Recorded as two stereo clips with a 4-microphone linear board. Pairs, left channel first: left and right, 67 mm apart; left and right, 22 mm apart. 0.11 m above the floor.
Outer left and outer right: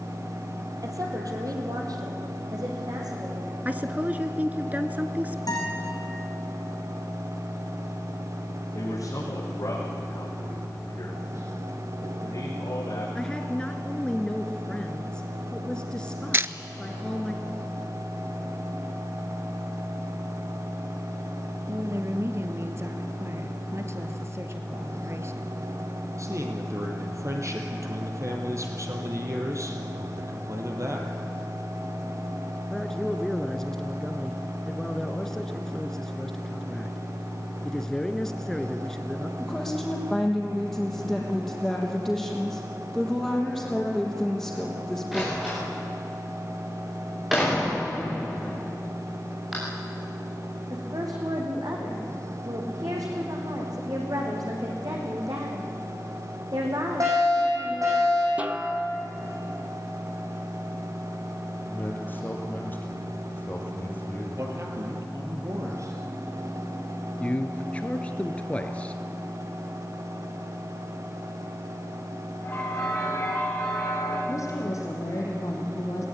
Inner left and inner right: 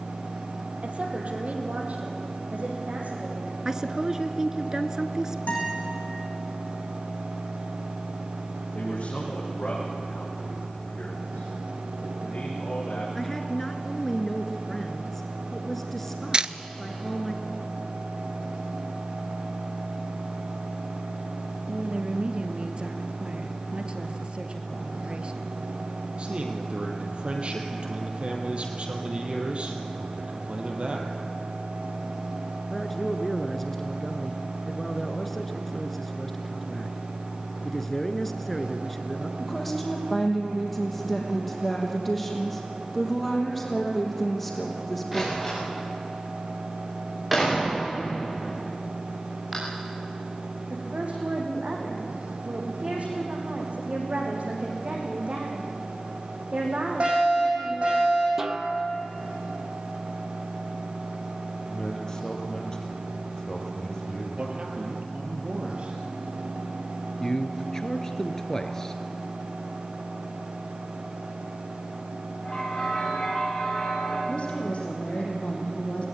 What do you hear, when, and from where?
0.8 s a woman speaking: 60° right (ahead or behind), 3 m; by 3.5 s 70° right (ahead or behind), 6 m
3.6 s a woman speaking: 25° right (ahead or behind), 1.1 m
5.5 s a guitar: 70° left (ahead or behind), 7 m
8.7 s a man speaking: 60° left (ahead or behind), 5 m
13.2 s a woman speaking: 15° left (ahead or behind), 1.2 m
16.3 s a camera shutter: 40° right (ahead or behind), 0.6 m
21.7 s a woman speaking: 45° right (ahead or behind), 1.6 m
26.2 s a man speaking: 50° right (ahead or behind), 3 m
32.7 s a man speaking: 10° left (ahead or behind), 1.2 m
39.4 s a woman speaking: centre (ahead or behind), 3.5 m
45.1 s a door slam: 5° right (ahead or behind), 10 m
50.7 s a woman speaking: 65° right (ahead or behind), 5 m
57.0 s a fire alarm: 55° right (ahead or behind), 9.5 m
58.4 s a snare drum: 20° right (ahead or behind), 0.5 m
61.6 s a man speaking: 30° left (ahead or behind), 3.5 m
64.4 s a man speaking: 55° right (ahead or behind), 2.5 m
67.2 s a man speaking: 20° left (ahead or behind), 1.5 m
72.4 s a bell: 25° left (ahead or behind), 7 m
74.3 s a woman speaking: 55° left (ahead or behind), 3.5 m